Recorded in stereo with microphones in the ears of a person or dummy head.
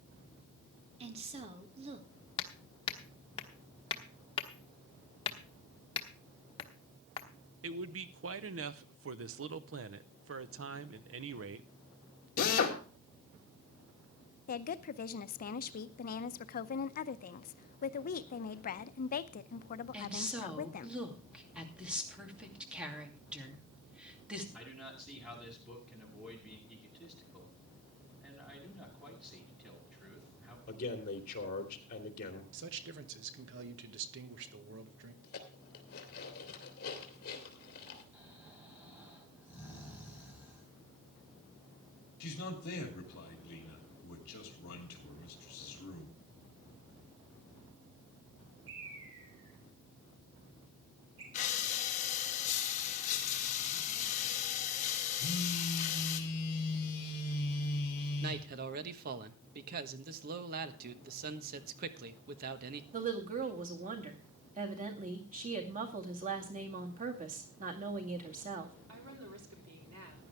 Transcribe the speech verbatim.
And so, look. It would be quite enough for this little planet for a time at any rate. They had good provision of Spanish wheat, bananas, racoven, and other things. With the wheat, they made bread and baked it in portable and ovens so, with them. Look at this perfect character. This I do not see how this book can avoid being egotistical, and I do not quite see, to tell the truth, how... Again, they charged, and again... Such differences compel you to distinguish the world of drink. She's not there, replied Lena, who had just run to her mistress's room. Night had already fallen, because in this low latitude the sun sets quickly, without any... The little girl was a wonder. Evidently, she had muffled his last name on purpose, not knowing it herself.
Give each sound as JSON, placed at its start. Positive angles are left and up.
{"t": 1.0, "sound": "a woman speaking", "side_deg": -35, "distance_m": 2.0}
{"t": 2.4, "sound": "hammering", "side_deg": 30, "distance_m": 1.1}
{"t": 7.6, "sound": "a man speaking", "side_deg": -70, "distance_m": 0.8}
{"t": 12.4, "sound": "a drill", "side_deg": 50, "distance_m": 2.5}
{"t": 14.5, "sound": "a woman speaking", "side_deg": 45, "distance_m": 0.6}
{"t": 19.9, "sound": "a woman speaking", "side_deg": -5, "distance_m": 2.5}
{"t": 24.5, "sound": "a man speaking", "side_deg": -5, "distance_m": 7.5}
{"t": 30.7, "sound": "a man speaking", "side_deg": 55, "distance_m": 3.0}
{"t": 32.5, "sound": "a man speaking", "side_deg": -60, "distance_m": 1.5}
{"t": 35.2, "sound": "dishes clattering", "side_deg": 55, "distance_m": 2.5}
{"t": 38.1, "sound": "snoring", "side_deg": -5, "distance_m": 4.0}
{"t": 42.2, "sound": "a man speaking", "side_deg": 60, "distance_m": 2.5}
{"t": 48.7, "sound": "a bird", "side_deg": -70, "distance_m": 4.5}
{"t": 51.3, "sound": "breathing", "side_deg": 40, "distance_m": 1.9}
{"t": 55.2, "sound": "a phone buzzing", "side_deg": 55, "distance_m": 4.5}
{"t": 58.2, "sound": "a man speaking", "side_deg": -50, "distance_m": 1.3}
{"t": 62.9, "sound": "a woman speaking", "side_deg": -40, "distance_m": 2.0}
{"t": 68.9, "sound": "a woman speaking", "side_deg": -85, "distance_m": 4.0}